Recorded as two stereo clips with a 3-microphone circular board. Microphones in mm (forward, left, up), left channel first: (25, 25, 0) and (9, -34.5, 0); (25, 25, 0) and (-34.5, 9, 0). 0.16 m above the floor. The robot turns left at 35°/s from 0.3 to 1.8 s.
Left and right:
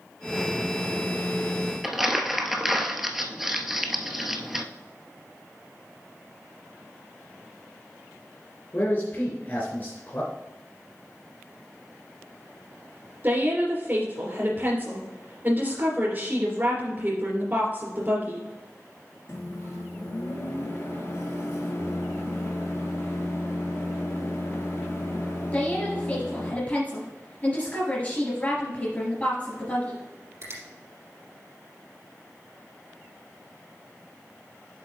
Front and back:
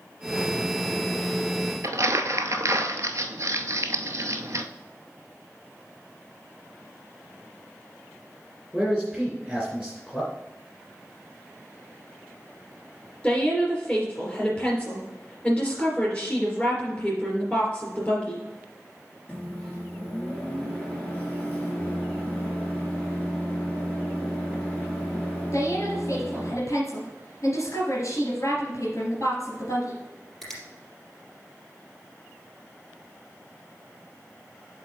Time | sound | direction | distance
1.8 | crumpling | 170° left | 0.7 m
8.7 | a man speaking | 105° left | 2 m
13.2 | a woman speaking | 60° right | 3 m
19.3 | a microwave | 80° left | 2.5 m
25.5 | a woman speaking | 15° left | 2.5 m
30.4 | a finger snap | 70° right | 4 m